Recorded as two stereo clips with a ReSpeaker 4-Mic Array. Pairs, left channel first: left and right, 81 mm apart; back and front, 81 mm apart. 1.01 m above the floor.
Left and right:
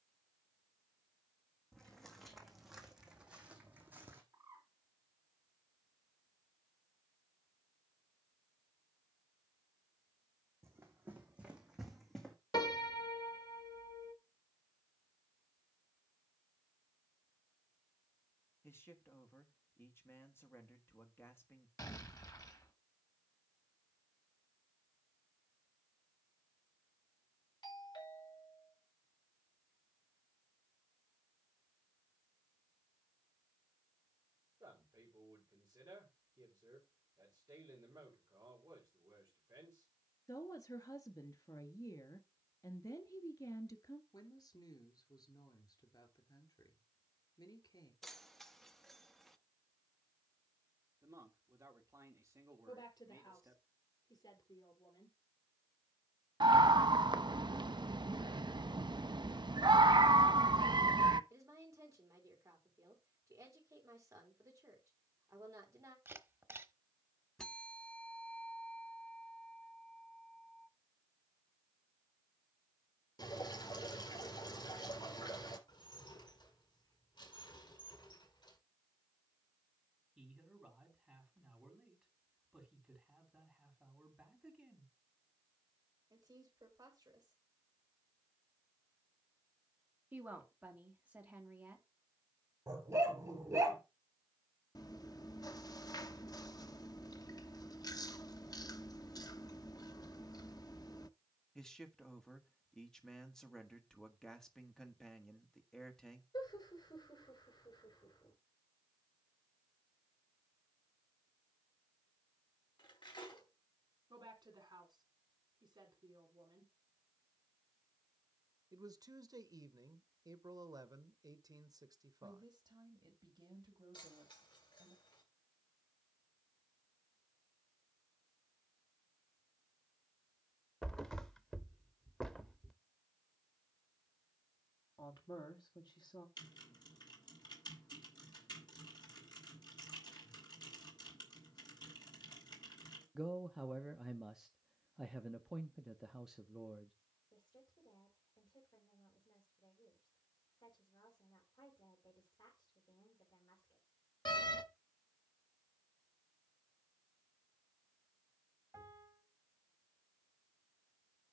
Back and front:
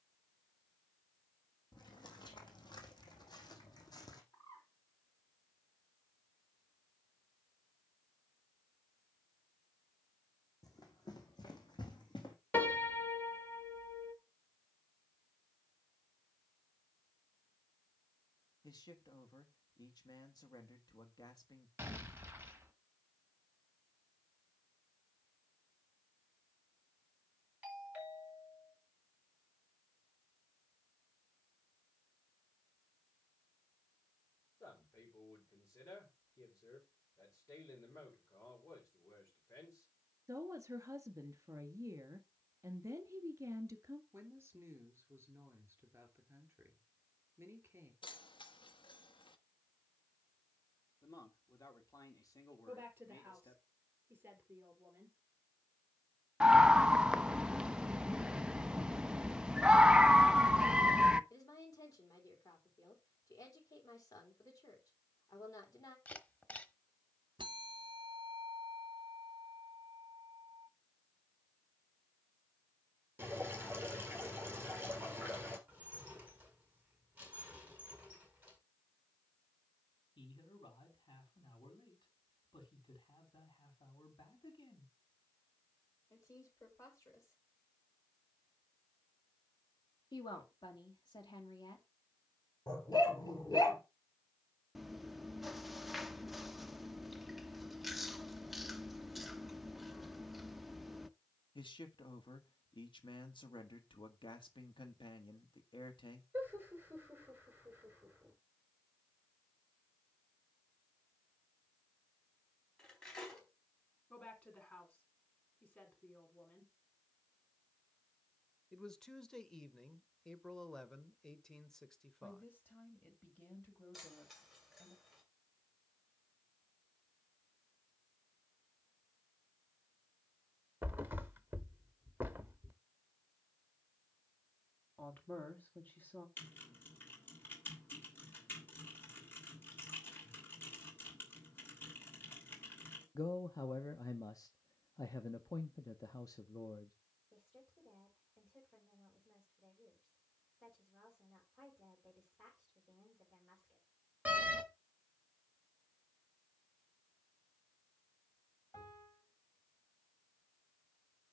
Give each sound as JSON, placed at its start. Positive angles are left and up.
{"t": 1.7, "sound": "footsteps", "azimuth_deg": 170, "distance_m": 2.0}
{"t": 4.3, "sound": "a bird", "azimuth_deg": -140, "distance_m": 4.5}
{"t": 10.6, "sound": "running footsteps", "azimuth_deg": -145, "distance_m": 2.5}
{"t": 12.5, "sound": "a piano", "azimuth_deg": 115, "distance_m": 1.2}
{"t": 18.6, "sound": "a man speaking", "azimuth_deg": 150, "distance_m": 1.8}
{"t": 21.8, "sound": "an explosion", "azimuth_deg": 55, "distance_m": 1.4}
{"t": 27.6, "sound": "a doorbell", "azimuth_deg": 70, "distance_m": 4.5}
{"t": 34.6, "sound": "a man speaking", "azimuth_deg": -130, "distance_m": 3.5}
{"t": 40.3, "sound": "a woman speaking", "azimuth_deg": 50, "distance_m": 1.7}
{"t": 44.1, "sound": "a woman speaking", "azimuth_deg": 60, "distance_m": 3.0}
{"t": 48.0, "sound": "keys jangling", "azimuth_deg": 175, "distance_m": 0.9}
{"t": 51.0, "sound": "a man speaking", "azimuth_deg": -140, "distance_m": 2.0}
{"t": 52.7, "sound": "a woman speaking", "azimuth_deg": 65, "distance_m": 4.0}
{"t": 56.4, "sound": "a scream", "azimuth_deg": -80, "distance_m": 0.9}
{"t": 61.3, "sound": "a woman speaking", "azimuth_deg": -135, "distance_m": 3.5}
{"t": 66.0, "sound": "a camera shutter", "azimuth_deg": -125, "distance_m": 0.9}
{"t": 67.4, "sound": "a bell", "azimuth_deg": 10, "distance_m": 0.6}
{"t": 73.2, "sound": "dripping", "azimuth_deg": 65, "distance_m": 4.0}
{"t": 75.7, "sound": "dishes clattering", "azimuth_deg": 70, "distance_m": 5.0}
{"t": 80.2, "sound": "a man speaking", "azimuth_deg": -170, "distance_m": 3.0}
{"t": 86.1, "sound": "a woman speaking", "azimuth_deg": -130, "distance_m": 4.0}
{"t": 90.1, "sound": "a woman speaking", "azimuth_deg": -160, "distance_m": 2.5}
{"t": 92.7, "sound": "a dog barking", "azimuth_deg": -140, "distance_m": 4.5}
{"t": 94.8, "sound": "chewing", "azimuth_deg": 85, "distance_m": 0.6}
{"t": 101.5, "sound": "a man speaking", "azimuth_deg": 175, "distance_m": 1.5}
{"t": 106.3, "sound": "laughter", "azimuth_deg": 65, "distance_m": 5.0}
{"t": 112.8, "sound": "cutlery clinking", "azimuth_deg": 95, "distance_m": 4.0}
{"t": 114.1, "sound": "a woman speaking", "azimuth_deg": -110, "distance_m": 3.5}
{"t": 118.7, "sound": "a man speaking", "azimuth_deg": -100, "distance_m": 0.9}
{"t": 122.2, "sound": "a woman speaking", "azimuth_deg": -115, "distance_m": 2.0}
{"t": 123.9, "sound": "keys jangling", "azimuth_deg": 85, "distance_m": 3.0}
{"t": 130.8, "sound": "a thud", "azimuth_deg": 20, "distance_m": 0.7}
{"t": 135.0, "sound": "a woman speaking", "azimuth_deg": 110, "distance_m": 1.9}
{"t": 136.4, "sound": "typing on a keyboard", "azimuth_deg": 115, "distance_m": 3.0}
{"t": 143.2, "sound": "a man speaking", "azimuth_deg": -170, "distance_m": 0.7}
{"t": 147.3, "sound": "a woman speaking", "azimuth_deg": 90, "distance_m": 3.5}
{"t": 154.2, "sound": "a door slam", "azimuth_deg": 70, "distance_m": 1.1}
{"t": 158.7, "sound": "a piano", "azimuth_deg": -145, "distance_m": 3.0}